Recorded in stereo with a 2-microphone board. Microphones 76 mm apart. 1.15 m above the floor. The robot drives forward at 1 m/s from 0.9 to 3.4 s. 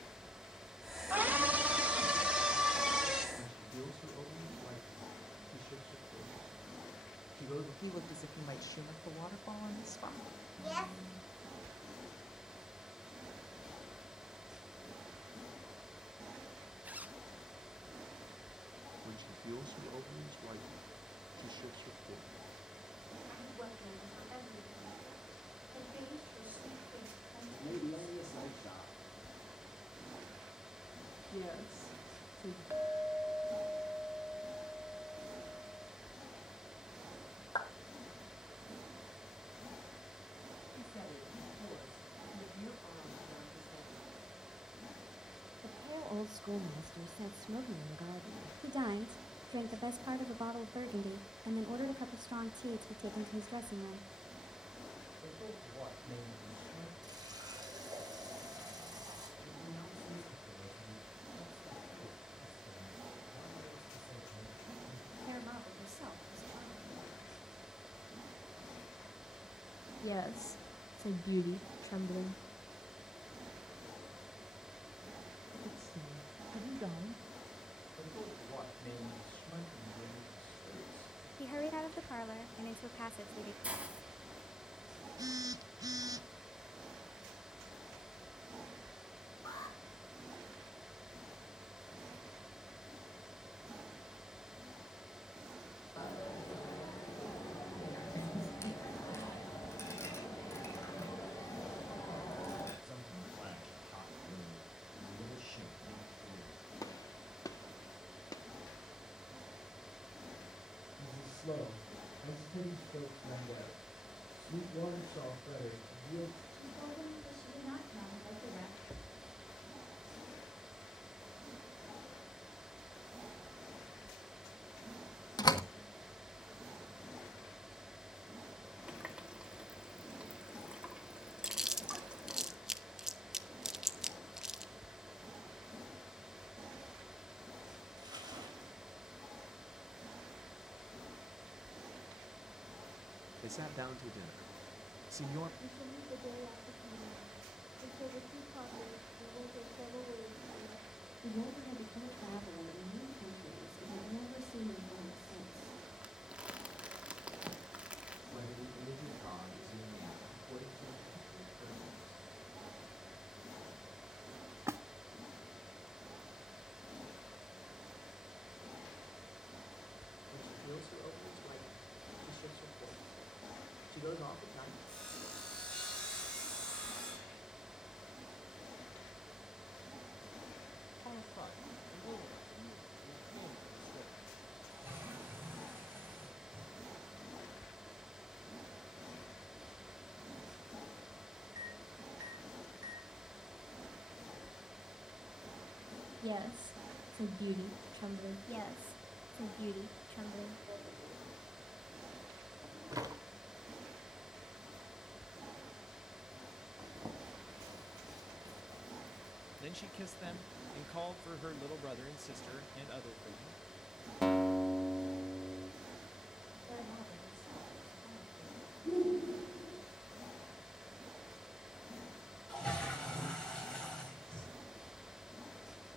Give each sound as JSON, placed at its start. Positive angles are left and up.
{"t": 1.1, "sound": "a scream", "side_deg": -25, "distance_m": 1.9}
{"t": 3.4, "sound": "a man speaking", "side_deg": 10, "distance_m": 9.0}
{"t": 7.8, "sound": "a woman speaking", "side_deg": 50, "distance_m": 1.1}
{"t": 10.6, "sound": "a child speaking", "side_deg": 0, "distance_m": 1.0}
{"t": 16.8, "sound": "a zipper", "side_deg": -20, "distance_m": 0.5}
{"t": 19.0, "sound": "a man speaking", "side_deg": -75, "distance_m": 0.8}
{"t": 23.3, "sound": "a woman speaking", "side_deg": -20, "distance_m": 6.5}
{"t": 27.5, "sound": "a man speaking", "side_deg": 40, "distance_m": 2.5}
{"t": 31.3, "sound": "a woman speaking", "side_deg": 35, "distance_m": 1.9}
{"t": 32.7, "sound": "a clink", "side_deg": -30, "distance_m": 1.9}
{"t": 37.5, "sound": "a clap", "side_deg": 80, "distance_m": 2.5}
{"t": 40.7, "sound": "a woman speaking", "side_deg": 25, "distance_m": 8.0}
{"t": 45.6, "sound": "a woman speaking", "side_deg": -60, "distance_m": 1.0}
{"t": 48.6, "sound": "a woman speaking", "side_deg": -65, "distance_m": 1.2}
{"t": 55.2, "sound": "a man speaking", "side_deg": -25, "distance_m": 5.5}
{"t": 57.0, "sound": "a running tap", "side_deg": -65, "distance_m": 5.0}
{"t": 59.4, "sound": "a man speaking", "side_deg": 30, "distance_m": 7.0}
{"t": 65.1, "sound": "a woman speaking", "side_deg": -50, "distance_m": 2.5}
{"t": 70.0, "sound": "a woman speaking", "side_deg": 50, "distance_m": 0.7}
{"t": 75.6, "sound": "a woman speaking", "side_deg": -40, "distance_m": 0.9}
{"t": 78.0, "sound": "a man speaking", "side_deg": 20, "distance_m": 4.0}
{"t": 81.4, "sound": "a woman speaking", "side_deg": 25, "distance_m": 0.5}
{"t": 83.6, "sound": "a hiss", "side_deg": -15, "distance_m": 1.8}
{"t": 85.2, "sound": "a phone buzzing", "side_deg": -55, "distance_m": 0.5}
{"t": 89.5, "sound": "an alarm", "side_deg": 50, "distance_m": 8.0}
{"t": 96.0, "sound": "a dropped coin", "side_deg": 35, "distance_m": 3.5}
{"t": 102.8, "sound": "a man speaking", "side_deg": -5, "distance_m": 6.0}
{"t": 106.8, "sound": "a gunshot", "side_deg": 50, "distance_m": 1.2}
{"t": 111.0, "sound": "a man speaking", "side_deg": 60, "distance_m": 4.0}
{"t": 116.5, "sound": "a woman speaking", "side_deg": 5, "distance_m": 5.0}
{"t": 118.9, "sound": "a thud", "side_deg": -30, "distance_m": 1.1}
{"t": 125.4, "sound": "a door slam", "side_deg": 65, "distance_m": 1.4}
{"t": 128.9, "sound": "a running tap", "side_deg": -15, "distance_m": 1.2}
{"t": 131.4, "sound": "chewing", "side_deg": -5, "distance_m": 0.9}
{"t": 138.0, "sound": "crumpling", "side_deg": -70, "distance_m": 4.0}
{"t": 143.4, "sound": "a man speaking", "side_deg": -45, "distance_m": 0.7}
{"t": 145.6, "sound": "a woman speaking", "side_deg": -35, "distance_m": 2.5}
{"t": 151.2, "sound": "a woman speaking", "side_deg": 40, "distance_m": 3.0}
{"t": 156.0, "sound": "crumpling", "side_deg": -15, "distance_m": 1.6}
{"t": 158.3, "sound": "a man speaking", "side_deg": -40, "distance_m": 7.5}
{"t": 164.7, "sound": "a splash", "side_deg": -35, "distance_m": 0.6}
{"t": 170.3, "sound": "a man speaking", "side_deg": 80, "distance_m": 3.5}
{"t": 174.9, "sound": "sawing", "side_deg": 10, "distance_m": 5.5}
{"t": 181.0, "sound": "a man speaking", "side_deg": 75, "distance_m": 1.2}
{"t": 184.7, "sound": "a toilet flushing", "side_deg": -30, "distance_m": 6.5}
{"t": 191.6, "sound": "a microwave", "side_deg": -55, "distance_m": 2.0}
{"t": 196.2, "sound": "a woman speaking", "side_deg": -70, "distance_m": 1.5}
{"t": 198.5, "sound": "a woman speaking", "side_deg": 25, "distance_m": 1.3}
{"t": 200.7, "sound": "a drawer", "side_deg": -50, "distance_m": 1.3}
{"t": 206.8, "sound": "a zipper", "side_deg": -55, "distance_m": 3.5}
{"t": 209.6, "sound": "a man speaking", "side_deg": 0, "distance_m": 0.7}
{"t": 214.2, "sound": "a guitar", "side_deg": 0, "distance_m": 0.7}
{"t": 216.5, "sound": "a woman speaking", "side_deg": -25, "distance_m": 5.0}
{"t": 218.8, "sound": "a shout", "side_deg": 0, "distance_m": 7.0}
{"t": 222.5, "sound": "a toilet flushing", "side_deg": 10, "distance_m": 5.5}